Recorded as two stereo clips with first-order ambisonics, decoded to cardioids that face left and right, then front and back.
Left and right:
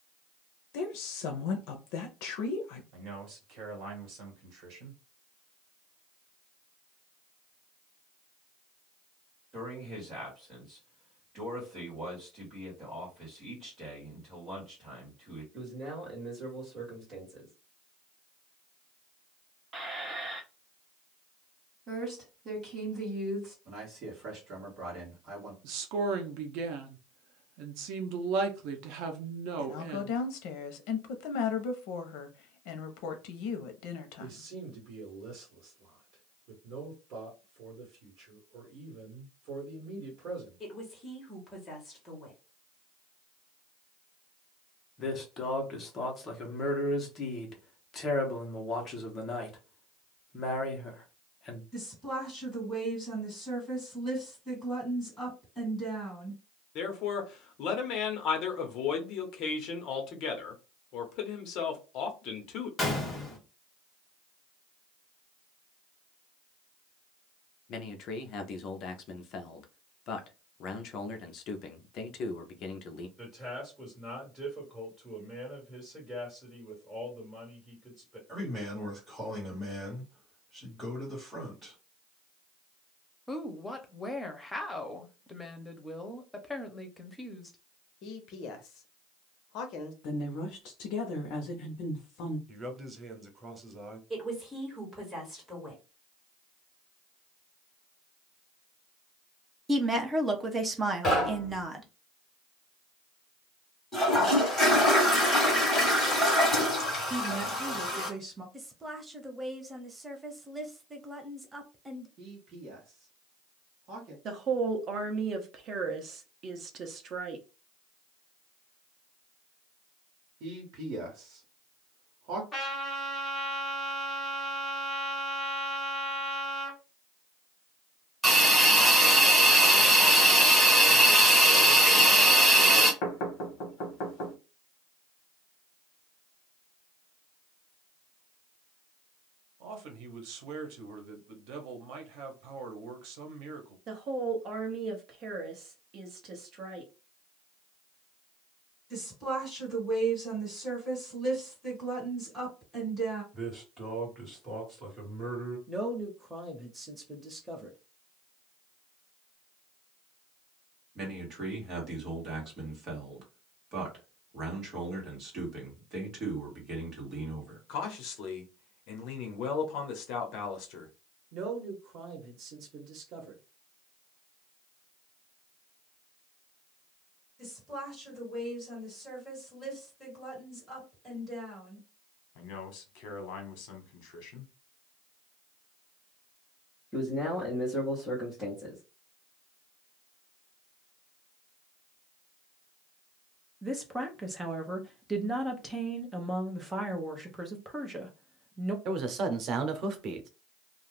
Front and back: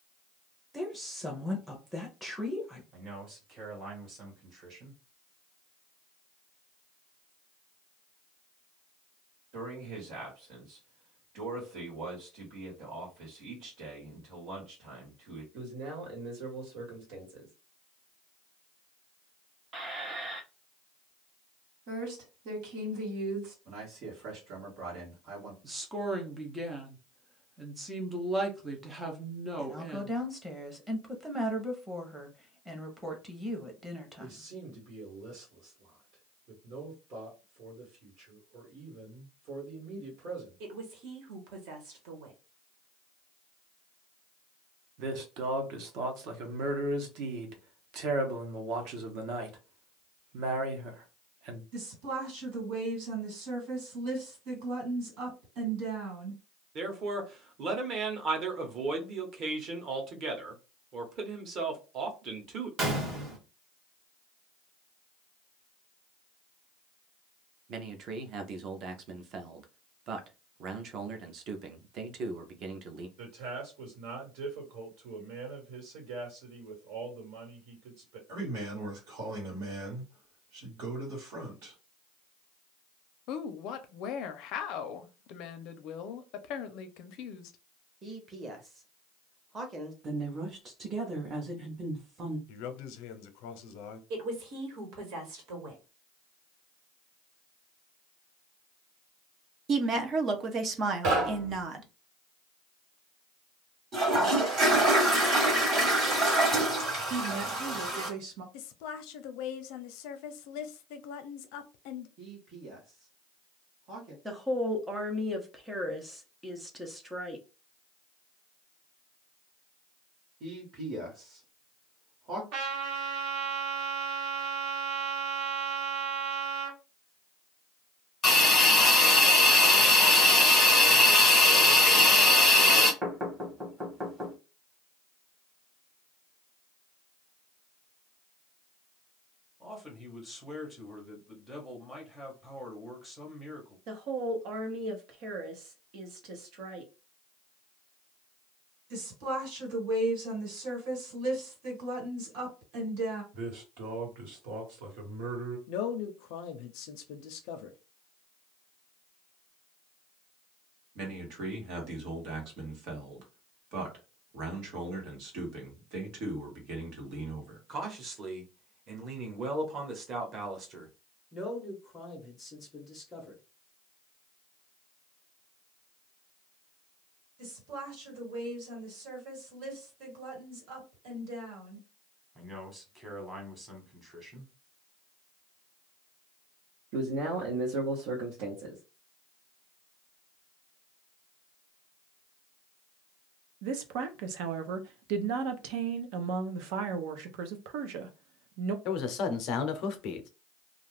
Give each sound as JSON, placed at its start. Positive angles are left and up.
{"t": 0.7, "sound": "a woman speaking", "azimuth_deg": 90, "distance_m": 0.5}
{"t": 2.9, "sound": "a man speaking", "azimuth_deg": -125, "distance_m": 1.5}
{"t": 9.5, "sound": "a man speaking", "azimuth_deg": -155, "distance_m": 1.4}
{"t": 15.5, "sound": "a man speaking", "azimuth_deg": -165, "distance_m": 1.6}
{"t": 19.7, "sound": "a squeak", "azimuth_deg": -140, "distance_m": 0.6}
{"t": 21.9, "sound": "a woman speaking", "azimuth_deg": -165, "distance_m": 1.6}
{"t": 23.6, "sound": "a man speaking", "azimuth_deg": -140, "distance_m": 1.3}
{"t": 25.6, "sound": "a woman speaking", "azimuth_deg": -100, "distance_m": 0.6}
{"t": 29.6, "sound": "a woman speaking", "azimuth_deg": 95, "distance_m": 0.7}
{"t": 34.2, "sound": "a man speaking", "azimuth_deg": -135, "distance_m": 1.3}
{"t": 40.6, "sound": "a woman speaking", "azimuth_deg": 165, "distance_m": 1.2}
{"t": 45.0, "sound": "a man speaking", "azimuth_deg": 155, "distance_m": 0.9}
{"t": 51.7, "sound": "a woman speaking", "azimuth_deg": 180, "distance_m": 1.8}
{"t": 56.8, "sound": "a man speaking", "azimuth_deg": 130, "distance_m": 0.9}
{"t": 62.8, "sound": "a gunshot", "azimuth_deg": 160, "distance_m": 0.9}
{"t": 67.7, "sound": "a man speaking", "azimuth_deg": 135, "distance_m": 0.5}
{"t": 73.2, "sound": "a man speaking", "azimuth_deg": -175, "distance_m": 1.6}
{"t": 78.3, "sound": "a man speaking", "azimuth_deg": 180, "distance_m": 1.4}
{"t": 83.3, "sound": "a woman speaking", "azimuth_deg": 10, "distance_m": 0.5}
{"t": 88.0, "sound": "a man speaking", "azimuth_deg": 115, "distance_m": 0.8}
{"t": 90.0, "sound": "a woman speaking", "azimuth_deg": 120, "distance_m": 0.7}
{"t": 92.5, "sound": "a man speaking", "azimuth_deg": -15, "distance_m": 0.7}
{"t": 94.1, "sound": "a woman speaking", "azimuth_deg": 180, "distance_m": 1.6}
{"t": 99.7, "sound": "a woman speaking", "azimuth_deg": -155, "distance_m": 0.5}
{"t": 101.0, "sound": "knocking", "azimuth_deg": 155, "distance_m": 1.2}
{"t": 103.9, "sound": "a toilet flushing", "azimuth_deg": 165, "distance_m": 1.6}
{"t": 107.1, "sound": "a woman speaking", "azimuth_deg": -160, "distance_m": 1.0}
{"t": 108.5, "sound": "a woman speaking", "azimuth_deg": -10, "distance_m": 0.6}
{"t": 112.2, "sound": "a man speaking", "azimuth_deg": -140, "distance_m": 1.0}
{"t": 114.2, "sound": "a woman speaking", "azimuth_deg": -105, "distance_m": 0.6}
{"t": 120.4, "sound": "a man speaking", "azimuth_deg": -125, "distance_m": 1.2}
{"t": 122.5, "sound": "a trumpet", "azimuth_deg": 165, "distance_m": 1.1}
{"t": 128.2, "sound": "a hiss", "azimuth_deg": -5, "distance_m": 1.5}
{"t": 133.0, "sound": "knocking", "azimuth_deg": 110, "distance_m": 1.1}
{"t": 139.6, "sound": "a man speaking", "azimuth_deg": -95, "distance_m": 0.9}
{"t": 143.9, "sound": "a woman speaking", "azimuth_deg": -145, "distance_m": 1.0}
{"t": 148.9, "sound": "a woman speaking", "azimuth_deg": 180, "distance_m": 1.8}
{"t": 153.3, "sound": "a man speaking", "azimuth_deg": -170, "distance_m": 1.5}
{"t": 155.7, "sound": "a man speaking", "azimuth_deg": -5, "distance_m": 0.5}
{"t": 160.9, "sound": "a man speaking", "azimuth_deg": -150, "distance_m": 1.3}
{"t": 167.7, "sound": "a man speaking", "azimuth_deg": 120, "distance_m": 0.9}
{"t": 171.3, "sound": "a man speaking", "azimuth_deg": -65, "distance_m": 0.8}
{"t": 177.4, "sound": "a woman speaking", "azimuth_deg": -175, "distance_m": 1.7}
{"t": 182.3, "sound": "a man speaking", "azimuth_deg": 105, "distance_m": 1.0}
{"t": 186.9, "sound": "a man speaking", "azimuth_deg": 175, "distance_m": 0.9}
{"t": 193.6, "sound": "a woman speaking", "azimuth_deg": -170, "distance_m": 0.6}
{"t": 198.8, "sound": "a man speaking", "azimuth_deg": -40, "distance_m": 0.6}